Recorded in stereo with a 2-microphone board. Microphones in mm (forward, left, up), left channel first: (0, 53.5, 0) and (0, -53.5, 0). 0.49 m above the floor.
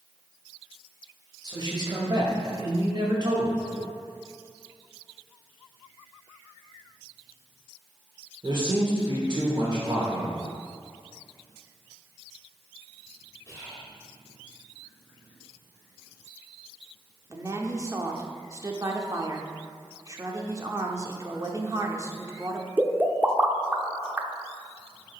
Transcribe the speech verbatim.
So she's come back, and you never told me. There seems to be too much volume. The man he sought stood by the fire, shrugging his arms into a webbing harness which brought a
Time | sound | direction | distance
1.4 | a man speaking | 40° right (ahead or behind) | 1.9 m
8.4 | a man speaking | 35° right (ahead or behind) | 1.6 m
13.5 | whispering | 25° left (ahead or behind) | 1.7 m
17.3 | a woman speaking | 30° right (ahead or behind) | 0.9 m
22.8 | a pop | 15° right (ahead or behind) | 0.8 m